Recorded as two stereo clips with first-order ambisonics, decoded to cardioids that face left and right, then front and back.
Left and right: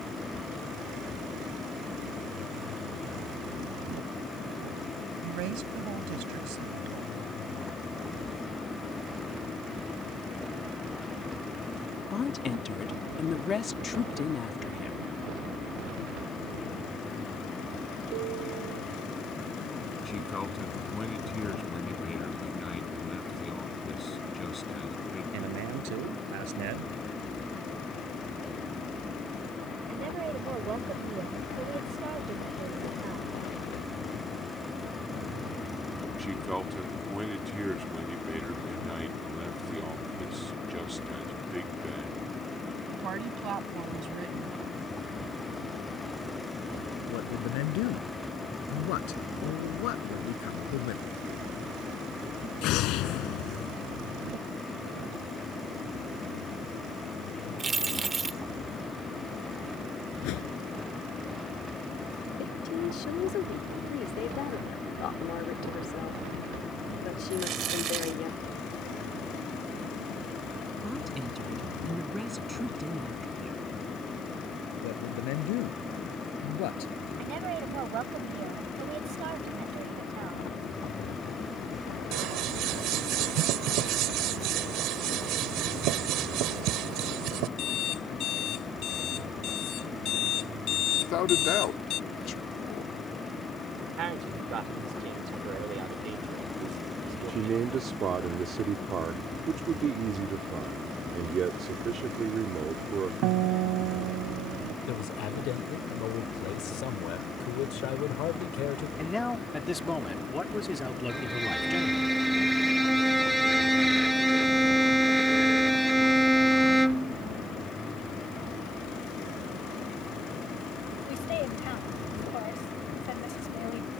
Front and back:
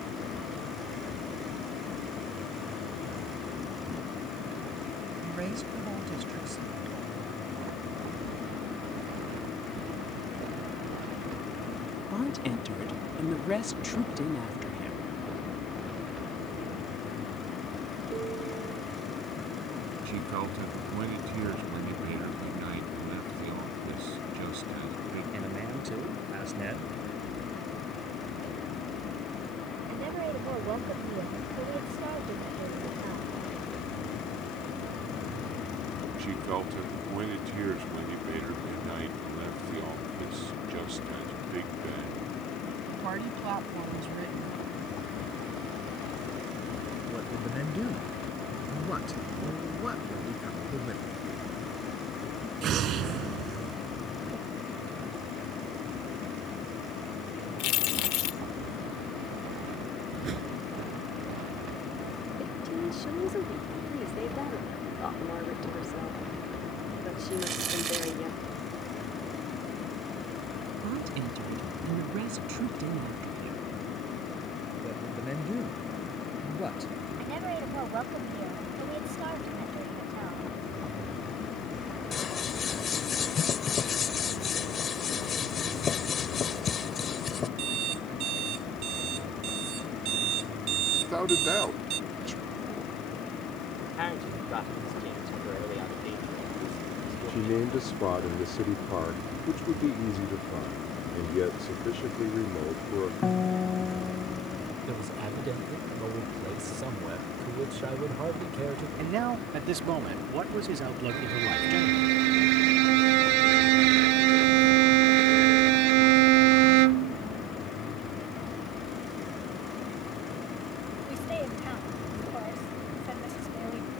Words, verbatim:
Raised the voltage tracing. Bond entered, and the rest trooped in after him. She felt it, pointed tears when he made her good night and left the office just as quick. And a man, too? asked Ned. I never ate a more welcome meal, but we had starved in that during the time. She felt it, pointed tears when he made her good night and left the office just as Big Ben. Party platform was written. What would the men do? What? What would become of the women? Fifteen shillings a week. Please save that up, thought Margaret to herself. But she must have been very young. Bond entered, and the rest trooped in after him. What would the men do? What? I never ate a more welcome meal, but we had starved in that dirty hotel. Without a doubt. Harrington got his chance temporarily out of danger. She named a spot in the city park which would be easy to find, and yet sufficiently remote for a... There was evidently an old place somewhere to which I would hardly care to... And now, at this moment, what was his outlook into life generally? We stay in town, of course, said Missus Bailey.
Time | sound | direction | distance
5.2 | a woman speaking | 110° right | ?
12.1 | a woman speaking | 50° left | ?
18.1 | a piano | 115° right | ?
20.1 | a man speaking | 165° left | ?
25.3 | a man speaking | 110° right | ?
29.9 | a woman speaking | 145° right | ?
36.2 | a man speaking | 175° right | ?
42.9 | a woman speaking | 145° right | ?
47.1 | a man speaking | 80° left | ?
52.6 | an explosion | 130° left | ?
57.6 | keys jangling | 20° right | ?
60.2 | a whoosh | 120° left | ?
62.4 | a woman speaking | 55° left | ?
67.3 | crumpling | 125° right | ?
70.8 | a woman speaking | 175° right | ?
74.8 | a man speaking | 80° left | ?
77.2 | a woman speaking | 130° right | ?
82.1 | scissors | 60° right | ?
87.6 | an alarm clock | 135° left | ?
91.0 | a man speaking | 90° left | ?
94.0 | a man speaking | 50° right | ?
97.3 | a man speaking | 45° right | ?
103.2 | a guitar | 70° right | ?
104.8 | a man speaking | 120° left | ?
109.0 | a man speaking | 170° left | ?
111.1 | a violin | 175° right | ?
121.1 | a woman speaking | 80° left | ?